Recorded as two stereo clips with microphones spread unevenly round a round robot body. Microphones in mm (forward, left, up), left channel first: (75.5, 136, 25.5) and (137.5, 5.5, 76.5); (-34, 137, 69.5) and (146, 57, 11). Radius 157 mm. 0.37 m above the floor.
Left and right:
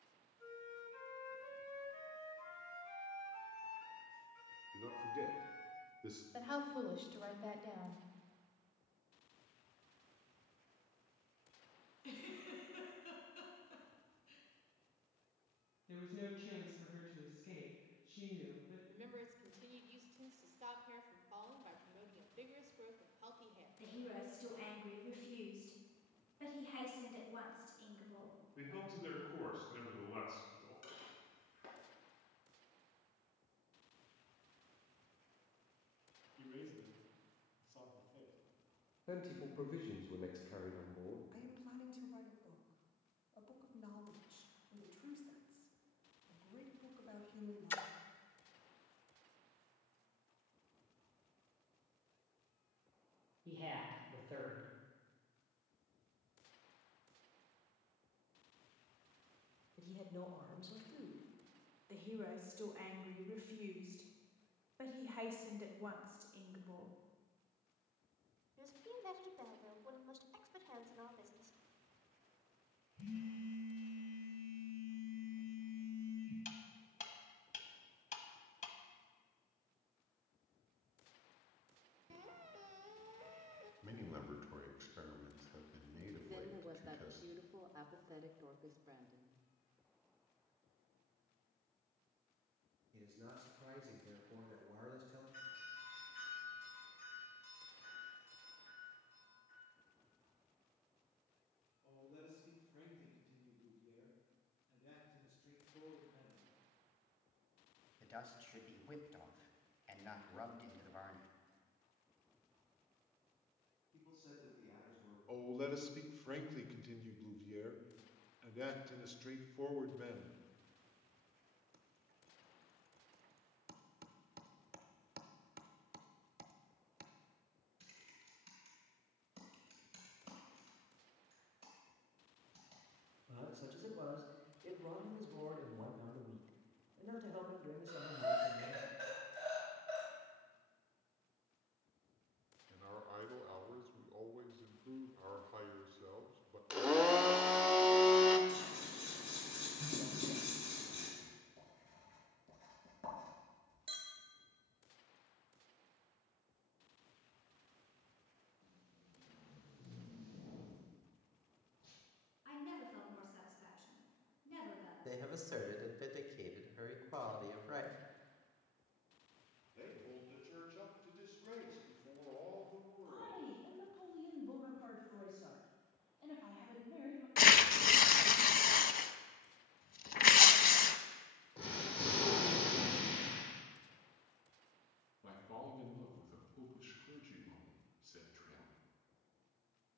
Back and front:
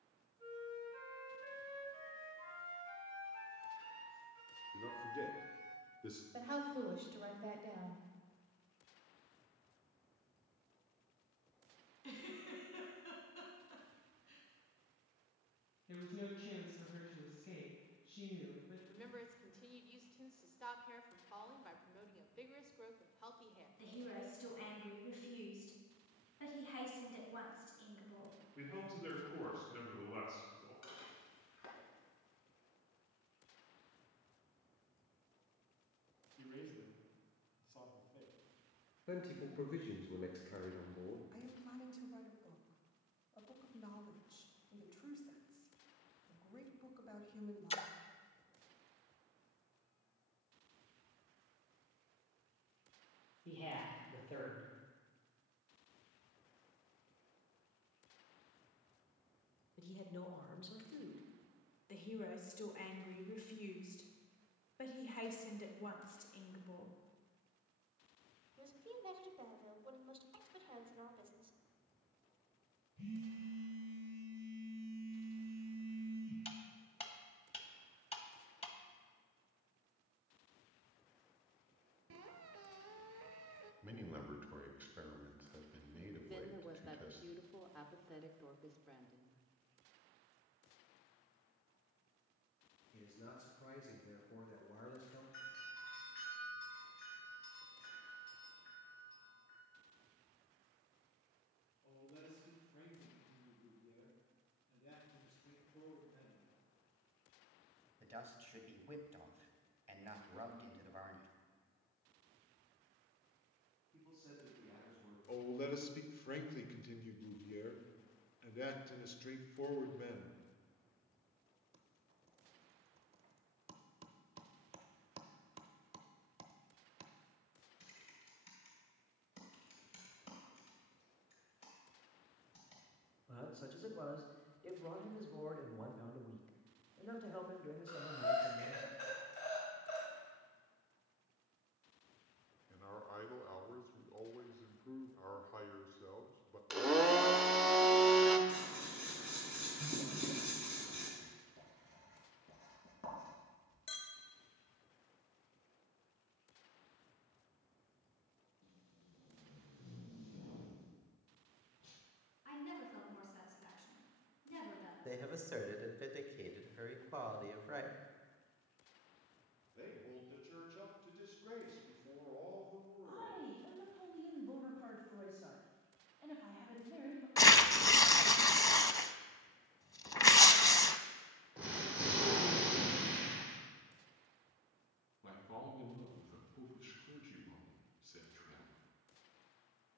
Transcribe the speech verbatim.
Do not forget this. But how foolish to write that down. There was no chance for her to escape. She knew it, but remember its continued use tends to stop hair from falling by promoting a vigorous growth of healthy hair. The hero, still angry, refused, but he hastened at once to Ingeborg. They held to their course, nevertheless. Erasure, sign of fate. Plentiful provisions were next carried on board. I am planning to write a book, a book of knowledge, in the true sense, a great book about human life. He had the third. But he had no arms or food. The hero, still angry, refused, but he hastened at once to Ingeborg. There is a few left of Belleville, one of the most expert hands in our business. Many laboratory experiments have been made of late. Then there was that test. beautiful, apathetic Dorcas Brandon. It is not surprising, therefore, that wireless telephone. Oh, let us speak frankly, continued Blair, and act in a straightforward manner. The dust should be whipped off, and not rubbed into the varnish. People said that the atoms were... Oh, let us speak frankly, continued Bouvier, and act in a straightforward manner. But, such as it was, it brought him his board and one pound a week, enough to help him during the summer months. In our idle hours, we always improve our higher selves, but... I never felt more satisfaction. Never done. They have asserted and vindicated her equality of right. They hold the church up to disgrace before all the world. I am Napoleon Bonaparte Froissart, and if I haven't married... By falling in love with a popish clergywoman, said Tramp.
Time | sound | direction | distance
0.4 | a flute | 45° left | 4.5 m
4.7 | a man speaking | 130° right | 0.8 m
6.3 | a woman speaking | 35° left | 1.6 m
12.0 | a giggle | 95° left | 3 m
15.9 | a woman speaking | 110° left | 2.5 m
18.9 | a woman speaking | 85° right | 0.8 m
23.8 | a woman speaking | 130° left | 4 m
28.6 | a man speaking | 70° left | 5 m
30.8 | dishes clattering | 140° left | 2.5 m
36.4 | a man speaking | 85° left | 3 m
39.1 | a man speaking | 120° left | 1.1 m
41.3 | a woman speaking | 80° left | 2.5 m
47.7 | a splash | 90° left | 0.7 m
53.5 | a man speaking | 140° right | 1.8 m
59.8 | a woman speaking | 150° left | 1.2 m
61.9 | a woman speaking | 160° right | 1.1 m
68.6 | a woman speaking | 15° left | 1.3 m
73.0 | a phone buzzing | 95° left | 5.5 m
76.5 | cutlery clinking | 90° left | 1.5 m
82.1 | a squeak | 45° right | 0.6 m
83.8 | a man speaking | 25° left | 1.6 m
86.3 | a woman speaking | 20° left | 0.9 m
92.9 | a man speaking | 145° right | 1.2 m
95.3 | a doorbell | 150° left | 4.5 m
101.8 | a man speaking | 105° left | 5.5 m
108.0 | a man speaking | 45° left | 2.5 m
113.9 | a man speaking | 75° left | 3 m
115.3 | a man speaking | 165° left | 0.9 m
121.7 | typing on a keyboard | 55° right | 0.6 m
127.8 | typing on a keyboard | 130° right | 1.5 m
133.3 | a man speaking | 90° right | 1.3 m
137.9 | breathing | 135° right | 1.6 m
142.7 | a man speaking | 100° right | 0.8 m
146.7 | a blender | 40° left | 1.3 m
148.5 | scissors | 70° left | 3 m
151.2 | writing | 115° left | 3.5 m
153.9 | a clink | 130° right | 0.6 m
158.6 | tape being pulled | 150° left | 3 m
162.4 | a woman speaking | 110° left | 4 m
165.1 | a man speaking | 15° left | 1.5 m
169.7 | a man speaking | 85° left | 5.5 m
173.1 | a woman speaking | 70° left | 2 m
177.4 | tearing paper | 85° left | 0.6 m
181.6 | an explosion | 60° left | 3.5 m
185.2 | a man speaking | 125° left | 3.5 m